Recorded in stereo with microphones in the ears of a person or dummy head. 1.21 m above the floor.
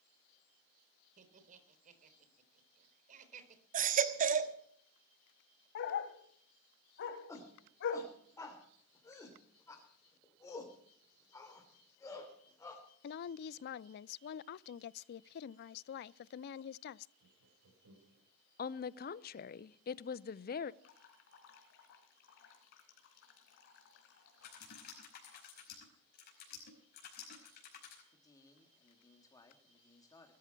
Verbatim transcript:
And on these monuments, one often gets the epitomized life of the man who's dust. On the contrary, it was the very...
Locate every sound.
1.2 s laughter: 45° right (ahead or behind), 3.5 m
3.7 s a baby crying: 35° right (ahead or behind), 1.3 m
5.8 s a dog barking: 50° left (ahead or behind), 1.7 m
7.3 s a shout: 15° left (ahead or behind), 3 m
13.0 s a woman speaking: 55° left (ahead or behind), 0.5 m
17.2 s laughter: 75° right (ahead or behind), 5.5 m
18.6 s a woman speaking: 40° left (ahead or behind), 0.6 m
20.8 s dripping: 60° left (ahead or behind), 3.5 m
24.4 s typing on a keyboard: 50° left (ahead or behind), 5 m
28.1 s a man speaking: 15° left (ahead or behind), 3 m